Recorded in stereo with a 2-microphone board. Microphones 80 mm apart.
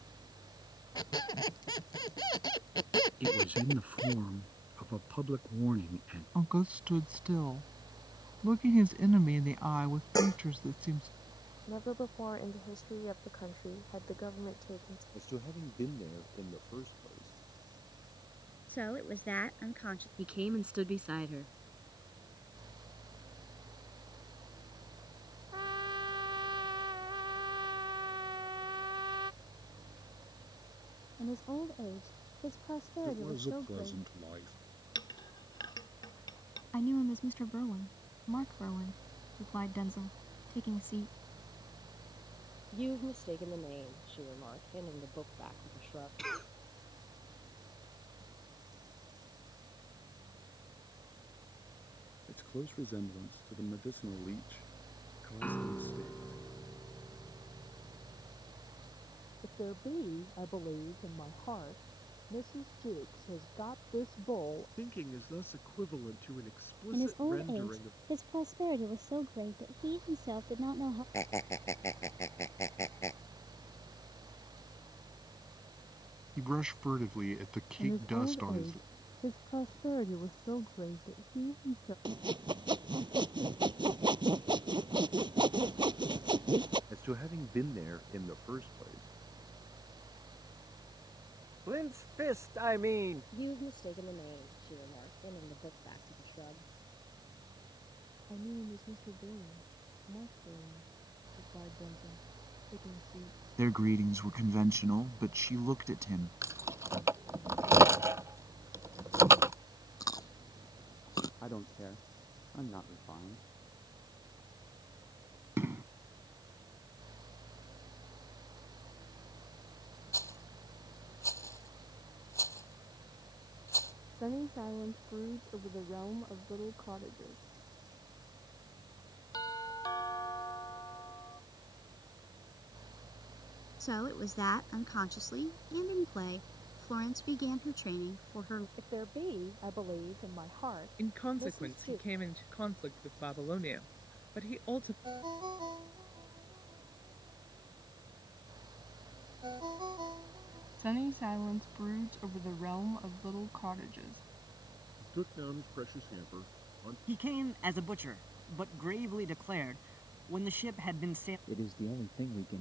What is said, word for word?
It was in the form of a public warning, and Uncle stood still, looking his enemy in the eye with features that seemed... Never before in the history of the country had the government taken as to having been there in the first place. So it was that unconscious. He came and stood beside her. In his old age, his prosperity was, was so great. It was a pleasant life. I knew him as Mister Berwin, Mark Berwin, replied Denzel, taking a seat. You've mistaken the name, she remarked, handing the book back with a shrug. Its close resemblance to the medicinal leech caused the mistake. If there be, I believe, in my heart, Missus Jukes has got this bowl. Thinking is thus equivalent to an explicit in his old rendering age, of... His prosperity was so great that he himself did not know how... He brushed furtively at the cake dust on his... His prosperity was so great that he himself... As to having been there in the first place. Flint's fist, I mean! You've mistaken the name, she remarked, handing the book back with a shrug. I knew him as Mister Berwin, Mark Berwin, replied Denzel, taking a seat. Their greetings were conventional, but she looked at him. I don't care. I'm not refined. Stunning silence broods over the realm of little cottages. So it was that, unconsciously, and in play, Florence began her training for her... If there be, I believe, in my heart... In consequence, he came into conflict with Babylonia, but he ultimately... Stunning silence broods over the realm of little cottages. He took down his precious hamper. On... He came as a butcher, but gravely declared, when the ship had been sailed... It is the only thing we can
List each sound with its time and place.
0.9 s a squeak: 60° left (ahead or behind)
3.2 s a man speaking: 20° right (ahead or behind)
6.3 s a woman speaking: 15° right (ahead or behind)
10.2 s dishes clattering: 50° left (ahead or behind)
11.7 s a woman speaking: 60° left (ahead or behind)
15.1 s a man speaking: 45° left (ahead or behind)
18.7 s a woman speaking: 20° left (ahead or behind)
20.2 s a woman speaking: 15° right (ahead or behind)
25.5 s a trumpet: 70° right (ahead or behind)
31.2 s a woman speaking: 35° left (ahead or behind)
33.0 s a man speaking: 60° right (ahead or behind)
35.0 s a clink: 60° left (ahead or behind)
36.7 s a woman speaking: 25° left (ahead or behind)
42.7 s a woman speaking: 10° left (ahead or behind)
46.2 s a cough: 5° left (ahead or behind)
52.3 s a man speaking: 25° left (ahead or behind)
55.4 s a piano: 20° left (ahead or behind)
59.4 s a woman speaking: 65° left (ahead or behind)
64.8 s a man speaking: 30° left (ahead or behind)
66.9 s a woman speaking: 55° right (ahead or behind)
71.1 s a squeak: 40° left (ahead or behind)
76.4 s a man speaking: 10° right (ahead or behind)
77.8 s a woman speaking: 65° left (ahead or behind)
82.0 s sawing: 75° right (ahead or behind)
86.9 s a man speaking: 25° right (ahead or behind)
91.7 s a man speaking: 40° right (ahead or behind)
93.3 s a woman speaking: 65° left (ahead or behind)
98.3 s a woman speaking: centre (ahead or behind)
103.6 s a man speaking: 40° right (ahead or behind)
106.4 s keys jangling: 35° right (ahead or behind)
110.0 s chewing: 50° left (ahead or behind)
111.4 s a man speaking: 30° left (ahead or behind)
115.6 s an explosion: 35° right (ahead or behind)
120.1 s a rattle: 35° left (ahead or behind)
124.2 s a woman speaking: 15° right (ahead or behind)
129.3 s a doorbell: 50° left (ahead or behind)
133.8 s a woman speaking: 50° left (ahead or behind)
138.8 s a woman speaking: 80° right
141.0 s a woman speaking: 20° left (ahead or behind)
145.0 s a ringtone: 75° right (ahead or behind)
150.8 s a woman speaking: 25° right (ahead or behind)
155.0 s a man speaking: 55° right (ahead or behind)
157.1 s a man speaking: 25° right (ahead or behind)
161.5 s a man speaking: 60° left (ahead or behind)